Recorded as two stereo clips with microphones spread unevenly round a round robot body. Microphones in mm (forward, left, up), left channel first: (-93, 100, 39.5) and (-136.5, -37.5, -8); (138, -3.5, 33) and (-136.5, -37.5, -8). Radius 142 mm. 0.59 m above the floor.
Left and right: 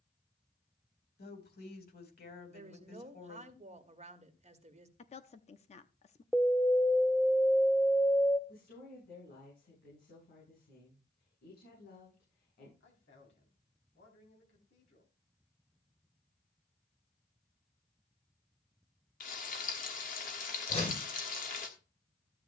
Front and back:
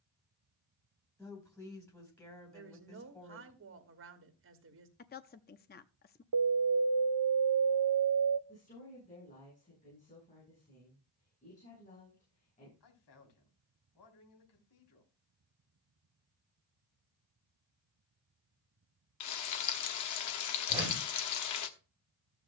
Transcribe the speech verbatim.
So pleased was There Garabin is with this no high horrid. wall around it as there is. I felt something snap. A small. The story of their lives had been so far the same. Each had loved, and I found him, wandering in the cathedral.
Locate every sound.
1.2 s a woman speaking: 90° left, 4 m
2.5 s a woman speaking: 135° right, 1.8 m
5.0 s a woman speaking: 40° left, 0.6 m
6.3 s an alarm: 165° left, 0.9 m
8.5 s a woman speaking: 75° left, 7.5 m
12.8 s a man speaking: 35° left, 3.5 m
19.2 s frying: 20° left, 1.3 m
20.7 s a whoosh: 115° left, 7 m